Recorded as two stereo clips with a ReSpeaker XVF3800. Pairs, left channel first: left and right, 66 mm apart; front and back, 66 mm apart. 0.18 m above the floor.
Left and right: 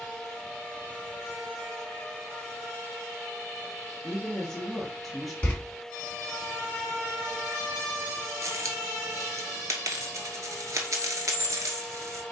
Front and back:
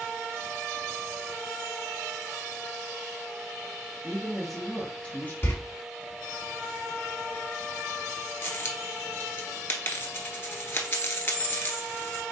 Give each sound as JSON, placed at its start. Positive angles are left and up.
{"t": 4.0, "sound": "a woman speaking", "azimuth_deg": 135, "distance_m": 1.4}
{"t": 5.4, "sound": "a door slam", "azimuth_deg": 30, "distance_m": 1.3}
{"t": 8.4, "sound": "a dropped coin", "azimuth_deg": -55, "distance_m": 1.0}